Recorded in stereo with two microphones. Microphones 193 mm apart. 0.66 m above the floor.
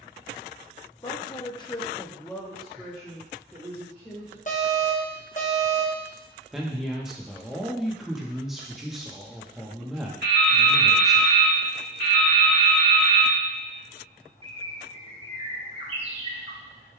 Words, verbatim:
Buck had a trick of glove expression that was akin to... Then he asked about all the accoutrements which he saw upon the map and the horses.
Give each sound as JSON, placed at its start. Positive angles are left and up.
{"t": 1.0, "sound": "a woman speaking", "side_deg": 25, "distance_m": 0.7}
{"t": 4.5, "sound": "an alarm", "side_deg": 40, "distance_m": 0.8}
{"t": 6.5, "sound": "a man speaking", "side_deg": 0, "distance_m": 0.8}
{"t": 10.2, "sound": "dripping", "side_deg": -60, "distance_m": 1.8}
{"t": 14.4, "sound": "a bird", "side_deg": -30, "distance_m": 0.9}